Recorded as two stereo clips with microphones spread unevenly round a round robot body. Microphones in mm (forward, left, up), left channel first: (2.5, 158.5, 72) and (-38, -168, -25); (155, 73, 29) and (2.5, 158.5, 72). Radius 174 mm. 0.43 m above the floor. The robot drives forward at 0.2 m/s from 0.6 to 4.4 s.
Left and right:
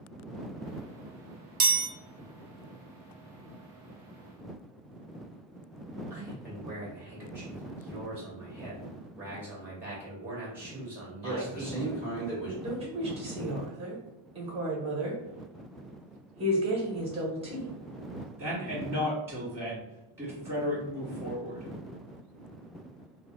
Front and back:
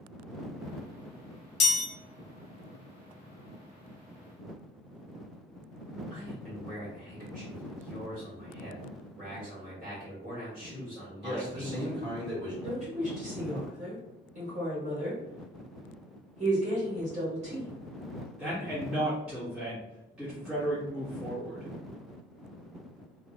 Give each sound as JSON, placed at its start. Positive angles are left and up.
{"t": 1.6, "sound": "a chime", "azimuth_deg": -50, "distance_m": 0.8}
{"t": 6.1, "sound": "a man speaking", "azimuth_deg": -165, "distance_m": 1.4}
{"t": 11.2, "sound": "a man speaking", "azimuth_deg": 140, "distance_m": 1.8}
{"t": 12.6, "sound": "a woman speaking", "azimuth_deg": -150, "distance_m": 1.2}
{"t": 18.4, "sound": "a man speaking", "azimuth_deg": -100, "distance_m": 1.4}